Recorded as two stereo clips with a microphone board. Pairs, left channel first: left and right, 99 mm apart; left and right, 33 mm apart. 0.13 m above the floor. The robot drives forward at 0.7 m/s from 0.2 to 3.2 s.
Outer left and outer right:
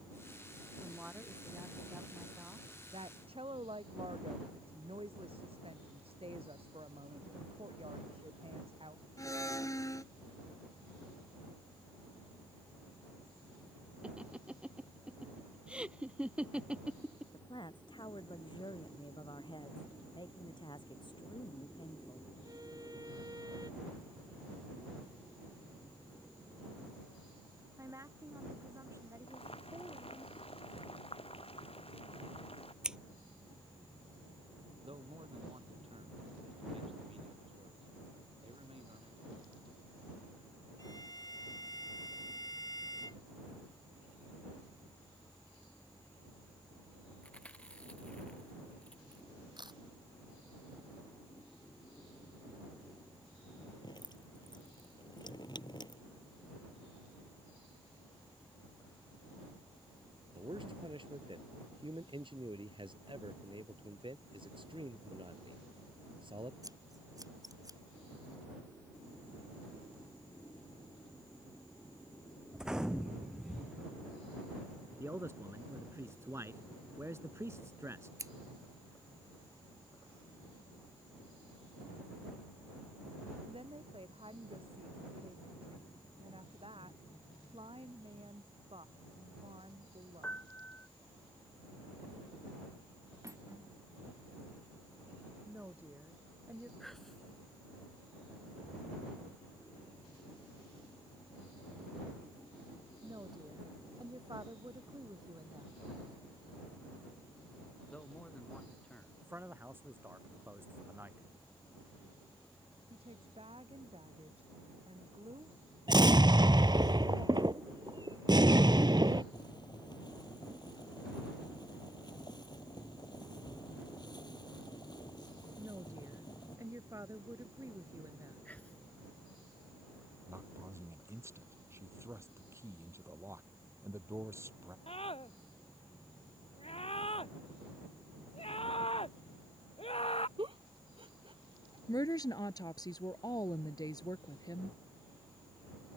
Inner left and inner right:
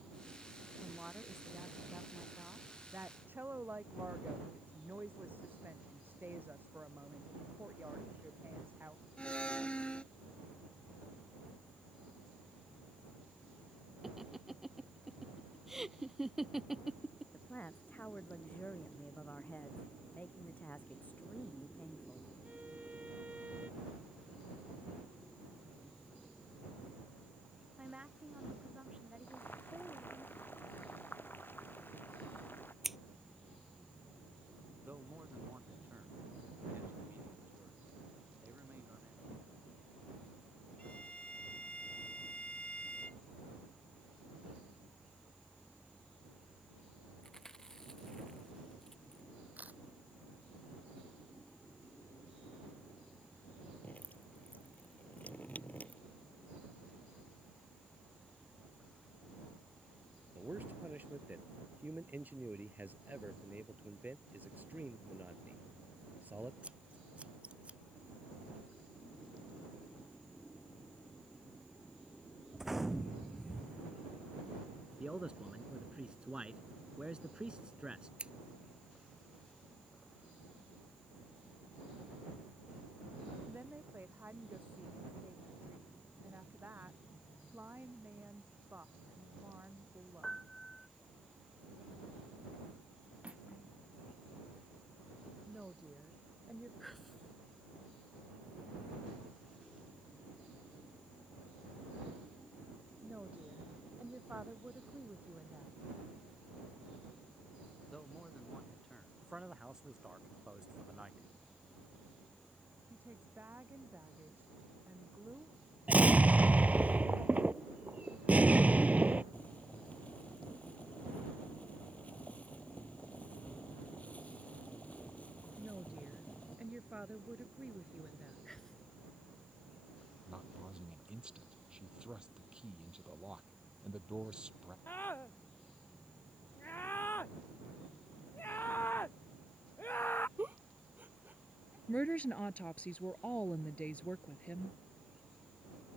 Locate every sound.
0.8 s a woman speaking: 15° right (ahead or behind)
2.9 s a woman speaking: 75° right (ahead or behind)
9.2 s a blender: 35° left (ahead or behind)
14.0 s laughter: 10° right (ahead or behind)
17.3 s a woman speaking: 50° left (ahead or behind)
22.4 s a violin: 40° right (ahead or behind)
27.8 s a woman speaking: 30° right (ahead or behind)
29.3 s boiling: 80° left
32.8 s scissors: 5° right (ahead or behind)
34.8 s a man speaking: 75° right (ahead or behind)
40.8 s a violin: 40° left (ahead or behind)
47.2 s chewing: 15° left (ahead or behind)
49.6 s a camera shutter: 50° right (ahead or behind)
53.8 s dripping: 50° left (ahead or behind)
60.4 s a man speaking: 60° right (ahead or behind)
66.6 s scissors: 35° right (ahead or behind)
72.5 s a gunshot: 10° right (ahead or behind)
75.0 s a man speaking: 30° right (ahead or behind)
78.2 s scissors: 35° right (ahead or behind)
83.5 s a woman speaking: 75° right (ahead or behind)
90.2 s a piano: 20° left (ahead or behind)
93.2 s cutlery clinking: 35° right (ahead or behind)
95.5 s a woman speaking: 20° right (ahead or behind)
96.8 s whispering: 5° left (ahead or behind)
103.0 s a woman speaking: 45° right (ahead or behind)
107.9 s a man speaking: 10° left (ahead or behind)
109.2 s a man speaking: 20° right (ahead or behind)
112.9 s a woman speaking: 80° right
115.9 s an explosion: 50° right (ahead or behind)
119.3 s boiling: 45° left (ahead or behind)
125.6 s a woman speaking: 35° right (ahead or behind)
128.4 s whispering: 15° left (ahead or behind)
130.3 s a man speaking: 25° right (ahead or behind)
134.9 s a scream: 80° left
140.4 s a giggle: 60° right (ahead or behind)
141.9 s a woman speaking: 40° left (ahead or behind)